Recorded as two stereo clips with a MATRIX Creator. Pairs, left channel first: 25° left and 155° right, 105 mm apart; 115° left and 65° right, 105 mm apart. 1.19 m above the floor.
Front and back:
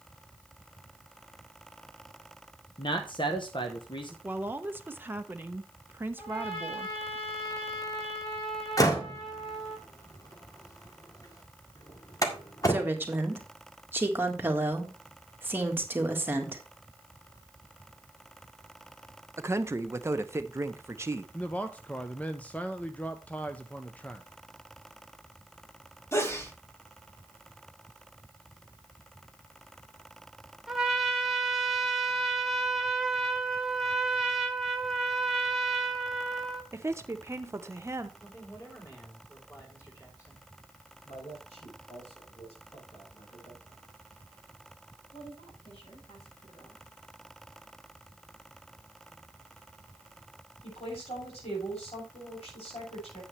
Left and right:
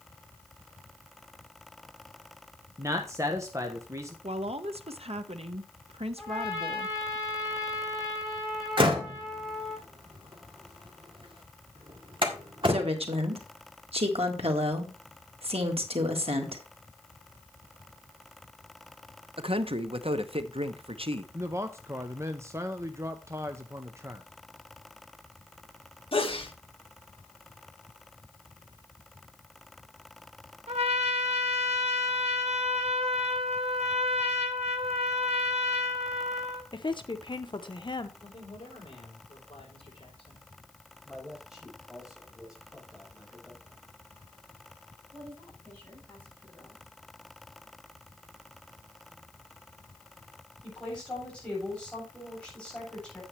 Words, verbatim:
Not satisfied with reason. While all this was happening, Prince Ratibor Sir Richmond, cheek on pillow, seemed to assent. A country without a fit drink for cheap. In the boxcar, the men silently dropped ties upon the track. If it should be painful to him. Whatever, man, replied Mister Jackson. My left cheek also was puffed out like a duck. What is that, Fisher? Asked the girl. He placed on the table something which the secretary,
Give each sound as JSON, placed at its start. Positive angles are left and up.
{"t": 2.8, "sound": "a man speaking", "azimuth_deg": -10, "distance_m": 1.0}
{"t": 4.2, "sound": "a woman speaking", "azimuth_deg": -85, "distance_m": 0.6}
{"t": 6.2, "sound": "a trumpet", "azimuth_deg": 15, "distance_m": 4.5}
{"t": 8.8, "sound": "a door slam", "azimuth_deg": -30, "distance_m": 1.8}
{"t": 12.7, "sound": "a woman speaking", "azimuth_deg": -90, "distance_m": 1.8}
{"t": 19.4, "sound": "a man speaking", "azimuth_deg": -95, "distance_m": 0.8}
{"t": 21.3, "sound": "a man speaking", "azimuth_deg": -40, "distance_m": 0.6}
{"t": 26.1, "sound": "a sneeze", "azimuth_deg": 85, "distance_m": 1.7}
{"t": 30.7, "sound": "a trumpet", "azimuth_deg": -70, "distance_m": 1.5}
{"t": 36.7, "sound": "a woman speaking", "azimuth_deg": 145, "distance_m": 0.9}
{"t": 38.2, "sound": "a man speaking", "azimuth_deg": 85, "distance_m": 4.5}
{"t": 41.0, "sound": "a man speaking", "azimuth_deg": 15, "distance_m": 5.0}
{"t": 45.1, "sound": "a woman speaking", "azimuth_deg": 40, "distance_m": 7.5}
{"t": 50.6, "sound": "a woman speaking", "azimuth_deg": 30, "distance_m": 7.5}